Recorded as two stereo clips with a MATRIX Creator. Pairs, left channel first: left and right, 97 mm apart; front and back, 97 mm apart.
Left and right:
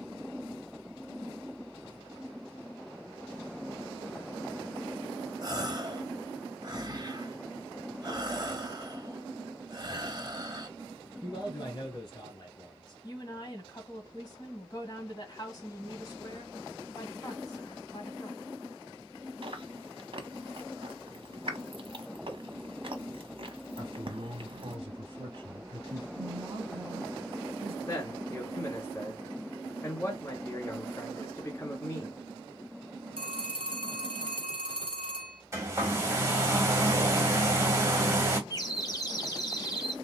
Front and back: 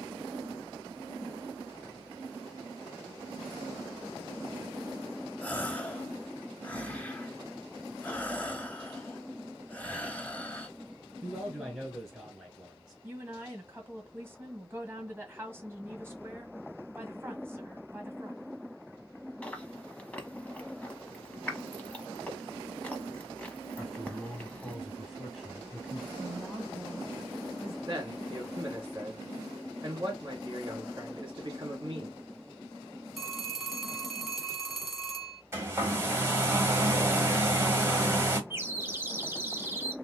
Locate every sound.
5.4 s a gasp: 70° right, 0.8 m
11.2 s a man speaking: 100° left, 1.6 m
13.0 s a woman speaking: 120° left, 1.8 m
19.4 s chewing: 75° right, 0.9 m
23.8 s a man speaking: 90° right, 2.0 m
26.1 s a woman speaking: 85° right, 2 m
27.9 s a man speaking: 155° left, 1.9 m
33.2 s a phone ringing: 90° right, 1.1 m
35.5 s a hair dryer: 130° right, 1.8 m
38.5 s a bird: 120° left, 0.8 m